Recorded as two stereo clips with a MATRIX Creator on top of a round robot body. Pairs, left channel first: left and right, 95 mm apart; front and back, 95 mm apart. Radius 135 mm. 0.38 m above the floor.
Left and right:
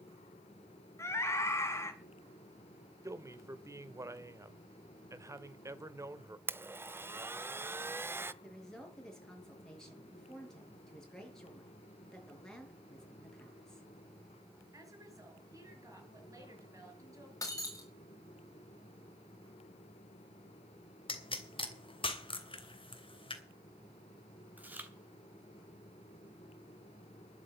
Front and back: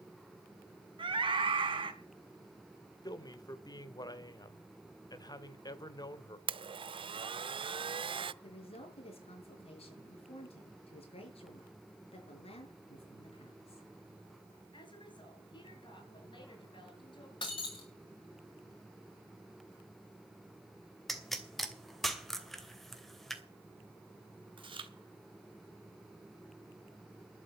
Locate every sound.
1.0 s a scream: 150° left, 3.5 m
3.0 s a man speaking: 35° right, 1.9 m
6.5 s a blender: 155° right, 0.7 m
8.4 s a woman speaking: 5° left, 7 m
14.7 s a woman speaking: 35° right, 8.5 m
17.4 s breaking glass: 35° left, 4 m
21.1 s a pop: 90° left, 3 m
24.6 s chewing: 160° right, 2.5 m